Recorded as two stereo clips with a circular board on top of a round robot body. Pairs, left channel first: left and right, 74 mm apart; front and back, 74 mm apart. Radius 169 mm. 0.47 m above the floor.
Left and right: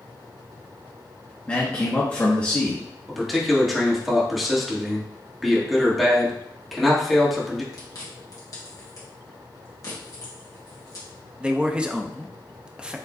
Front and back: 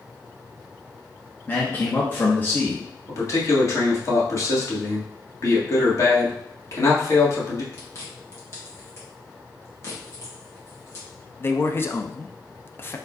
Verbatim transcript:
Man came up from the sea. A particular train of thought persisted in, be it good or bad, cannot fail to produce. They were his own.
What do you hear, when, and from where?
1.5 s a man speaking: 30° left, 1.3 m
3.1 s a man speaking: straight ahead, 1.8 m
7.7 s chewing: 50° left, 1.8 m
11.4 s a man speaking: 25° right, 0.8 m